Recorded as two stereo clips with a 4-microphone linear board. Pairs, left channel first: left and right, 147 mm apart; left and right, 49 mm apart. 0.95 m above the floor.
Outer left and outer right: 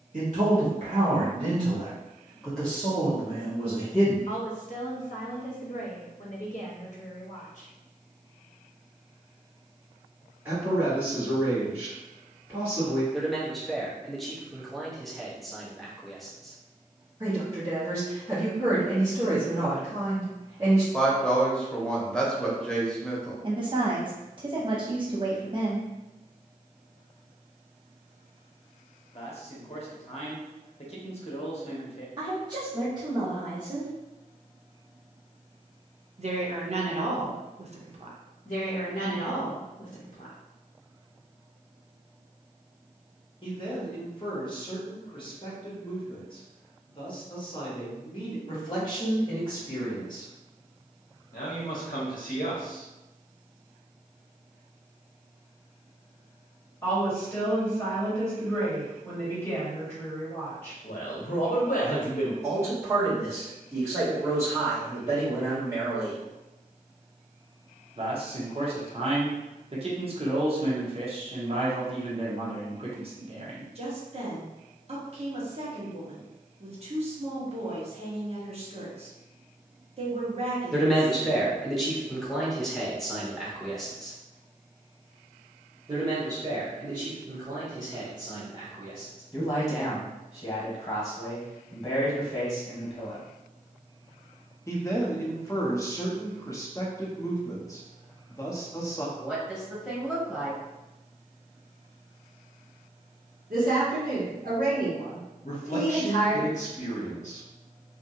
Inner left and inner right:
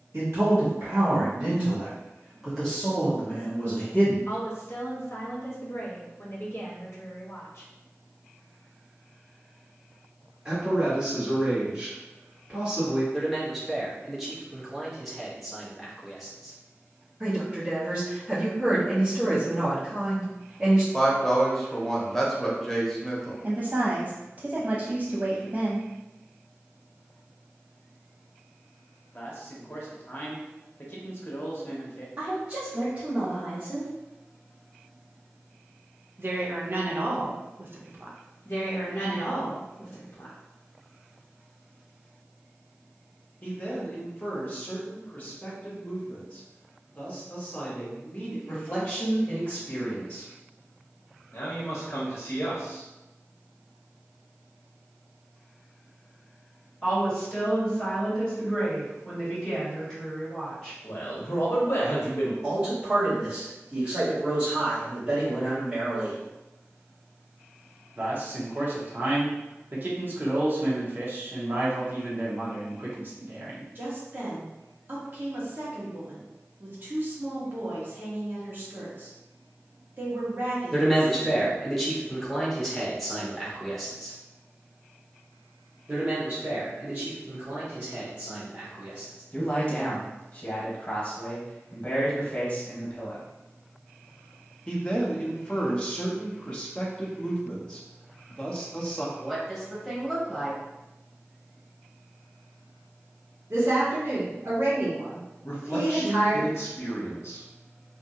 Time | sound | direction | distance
0.1 | a man speaking | 60° right (ahead or behind) | 1.6 m
4.3 | a woman speaking | 60° left (ahead or behind) | 1.0 m
10.4 | a man speaking | 15° right (ahead or behind) | 1.9 m
13.1 | a man speaking | centre (ahead or behind) | 0.9 m
17.2 | a woman speaking | 25° right (ahead or behind) | 1.1 m
20.9 | a man speaking | 5° left (ahead or behind) | 0.7 m
23.4 | a woman speaking | 40° right (ahead or behind) | 0.6 m
29.1 | a man speaking | 45° left (ahead or behind) | 0.8 m
32.2 | a woman speaking | 25° right (ahead or behind) | 1.0 m
36.2 | a woman speaking | 50° right (ahead or behind) | 0.6 m
38.5 | a woman speaking | 55° left (ahead or behind) | 0.7 m
43.4 | a man speaking | 35° left (ahead or behind) | 1.2 m
48.5 | a man speaking | 30° left (ahead or behind) | 1.8 m
51.3 | a man speaking | 65° left (ahead or behind) | 0.8 m
56.8 | a woman speaking | 15° left (ahead or behind) | 1.7 m
60.8 | a man speaking | 65° left (ahead or behind) | 0.7 m
62.4 | a man speaking | 20° right (ahead or behind) | 1.8 m
68.0 | a man speaking | 40° right (ahead or behind) | 0.9 m
73.8 | a woman speaking | 45° right (ahead or behind) | 1.1 m
80.7 | a man speaking | centre (ahead or behind) | 0.6 m
85.9 | a man speaking | 25° right (ahead or behind) | 0.9 m
89.3 | a man speaking | 25° left (ahead or behind) | 0.9 m
94.7 | a man speaking | 20° left (ahead or behind) | 0.6 m
99.2 | a woman speaking | centre (ahead or behind) | 0.9 m
103.5 | a woman speaking | 75° right (ahead or behind) | 1.4 m
105.4 | a man speaking | 55° left (ahead or behind) | 1.0 m